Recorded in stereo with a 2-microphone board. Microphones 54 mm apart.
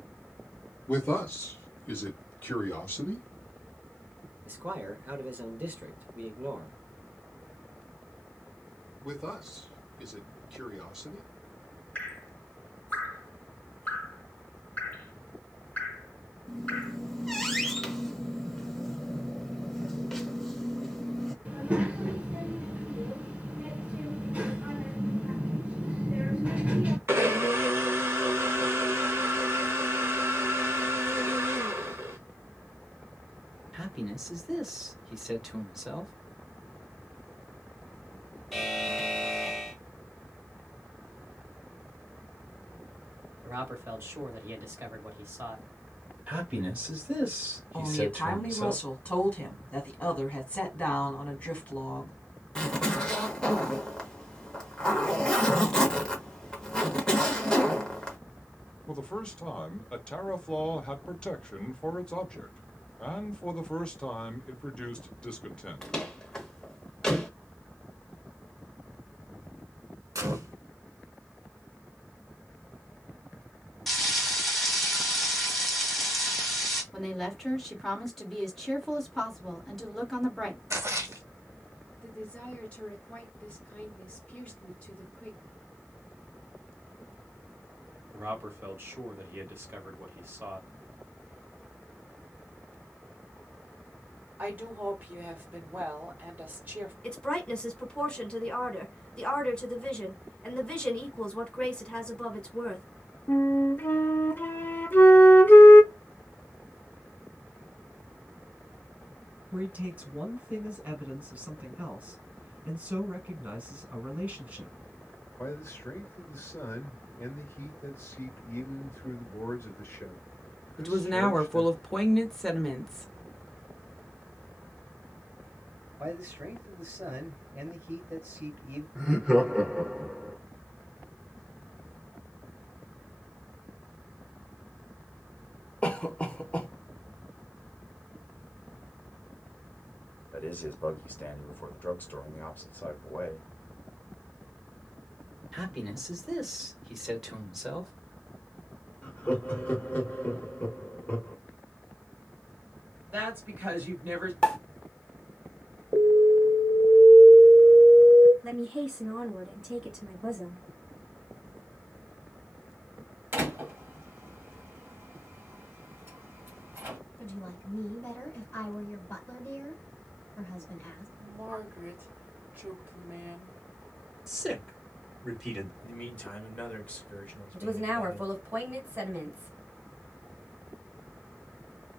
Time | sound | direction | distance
0.9 | a man speaking | 25° left (ahead or behind) | 1.1 m
4.5 | a man speaking | 35° right (ahead or behind) | 1.0 m
9.0 | a man speaking | 10° right (ahead or behind) | 1.2 m
11.9 | dripping | 30° left (ahead or behind) | 1.6 m
16.5 | a squeak | 5° left (ahead or behind) | 0.7 m
21.4 | a child speaking | 25° right (ahead or behind) | 0.6 m
27.1 | a blender | 50° right (ahead or behind) | 0.8 m
33.7 | a man speaking | 10° right (ahead or behind) | 0.9 m
38.5 | a buzzer | centre (ahead or behind) | 0.8 m
43.4 | a man speaking | 50° right (ahead or behind) | 1.3 m
46.3 | a man speaking | 20° right (ahead or behind) | 1.5 m
47.7 | a woman speaking | 25° left (ahead or behind) | 1.3 m
52.5 | a zipper | 15° left (ahead or behind) | 1.0 m
58.9 | a man speaking | 15° left (ahead or behind) | 0.8 m
65.8 | a door slam | 10° left (ahead or behind) | 0.9 m
70.2 | a gunshot | 85° right | 1.0 m
73.9 | frying | centre (ahead or behind) | 1.2 m
76.9 | a woman speaking | centre (ahead or behind) | 0.8 m
80.7 | a splash | 65° right (ahead or behind) | 1.3 m
82.0 | a woman speaking | 20° left (ahead or behind) | 1.2 m
88.1 | a man speaking | 45° right (ahead or behind) | 1.3 m
94.4 | a woman speaking | 35° right (ahead or behind) | 1.4 m
97.0 | a woman speaking | 20° left (ahead or behind) | 1.3 m
103.3 | a flute | 40° left (ahead or behind) | 0.6 m
109.5 | a man speaking | 30° right (ahead or behind) | 1.8 m
115.4 | a man speaking | 45° left (ahead or behind) | 1.4 m
120.8 | a woman speaking | 5° left (ahead or behind) | 0.8 m
126.0 | a man speaking | 40° right (ahead or behind) | 1.4 m
128.9 | laughter | 10° right (ahead or behind) | 1.0 m
135.8 | a cough | 25° left (ahead or behind) | 0.9 m
140.3 | a man speaking | 35° left (ahead or behind) | 1.0 m
145.5 | a man speaking | 5° right (ahead or behind) | 1.4 m
149.0 | laughter | 30° left (ahead or behind) | 1.1 m
153.1 | a woman speaking | 40° right (ahead or behind) | 1.7 m
154.4 | a pop | 15° left (ahead or behind) | 0.6 m
155.9 | an alarm | 60° right (ahead or behind) | 0.9 m
158.4 | a woman speaking | 10° right (ahead or behind) | 1.7 m
163.3 | a door slam | 40° right (ahead or behind) | 1.5 m
167.2 | a woman speaking | 40° left (ahead or behind) | 1.6 m
171.2 | a woman speaking | 40° right (ahead or behind) | 1.3 m
174.3 | a man speaking | 5° right (ahead or behind) | 1.6 m
175.8 | a man speaking | 25° left (ahead or behind) | 1.3 m
177.5 | a woman speaking | 45° right (ahead or behind) | 2.0 m